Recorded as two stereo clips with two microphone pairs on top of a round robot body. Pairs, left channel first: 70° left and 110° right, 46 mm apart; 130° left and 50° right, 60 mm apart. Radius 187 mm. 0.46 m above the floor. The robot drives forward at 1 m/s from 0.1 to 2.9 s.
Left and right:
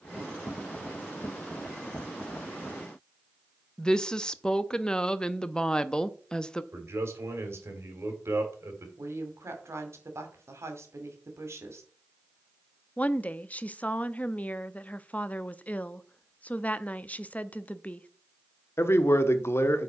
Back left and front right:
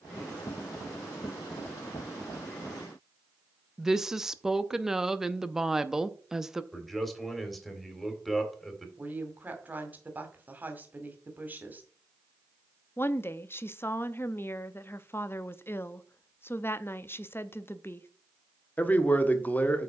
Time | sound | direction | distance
3.8 | a woman speaking | 15° left | 0.8 m
6.7 | a man speaking | 145° right | 2.5 m
9.0 | a woman speaking | 105° right | 2.5 m
13.0 | a woman speaking | 100° left | 0.8 m
18.8 | a man speaking | 65° left | 1.3 m